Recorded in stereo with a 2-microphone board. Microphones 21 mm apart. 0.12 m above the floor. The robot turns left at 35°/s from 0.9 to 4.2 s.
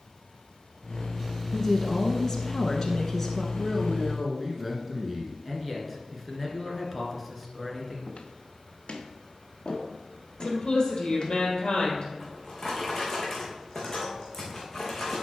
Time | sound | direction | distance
1.5 | a woman speaking | 25° left (ahead or behind) | 1.1 m
3.6 | a man speaking | centre (ahead or behind) | 1.4 m
5.5 | a man speaking | 10° right (ahead or behind) | 2.0 m
8.1 | footsteps | 70° left (ahead or behind) | 1.1 m
10.4 | a woman speaking | 40° left (ahead or behind) | 3.5 m
12.2 | a drawer | 20° left (ahead or behind) | 3 m